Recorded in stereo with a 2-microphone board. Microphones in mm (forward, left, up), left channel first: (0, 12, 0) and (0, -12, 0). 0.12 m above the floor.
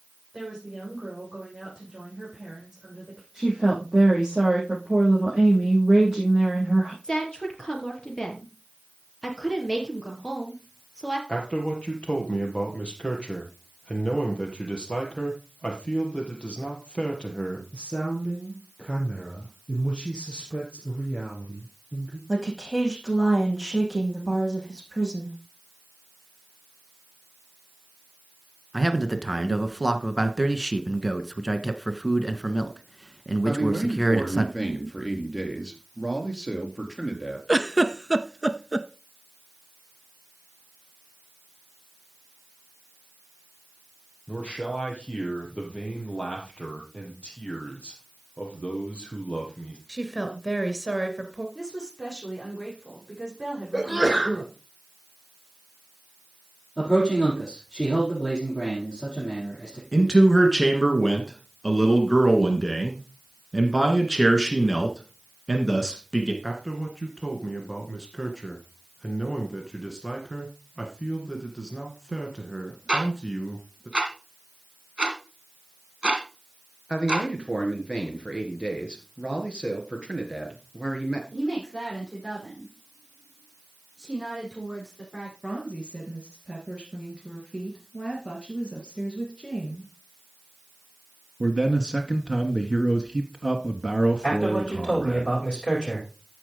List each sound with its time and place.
0.3 s a woman speaking: 20° right (ahead or behind), 6 m
3.3 s a woman speaking: 35° right (ahead or behind), 6.5 m
7.0 s a woman speaking: 30° left (ahead or behind), 3 m
11.3 s a man speaking: 65° left (ahead or behind), 3 m
17.7 s a man speaking: 45° left (ahead or behind), 2.5 m
22.3 s a woman speaking: 10° left (ahead or behind), 5 m
28.7 s a man speaking: centre (ahead or behind), 1.1 m
33.5 s a man speaking: 15° right (ahead or behind), 2.5 m
37.5 s a giggle: 20° right (ahead or behind), 0.6 m
44.3 s a man speaking: 70° left (ahead or behind), 3 m
49.9 s a woman speaking: 5° right (ahead or behind), 1.9 m
51.5 s a woman speaking: 15° right (ahead or behind), 7 m
53.7 s a sneeze: 35° right (ahead or behind), 2.0 m
56.8 s a man speaking: 40° left (ahead or behind), 5.5 m
59.9 s a man speaking: 25° left (ahead or behind), 1.7 m
66.4 s a man speaking: 20° left (ahead or behind), 1.5 m
72.9 s ticking: 45° right (ahead or behind), 2 m
76.9 s a man speaking: 55° left (ahead or behind), 2.5 m
81.3 s a woman speaking: 15° right (ahead or behind), 7.5 m
85.4 s a woman speaking: 45° left (ahead or behind), 2.5 m
91.4 s a man speaking: 20° right (ahead or behind), 1.1 m
94.2 s a man speaking: 55° left (ahead or behind), 7 m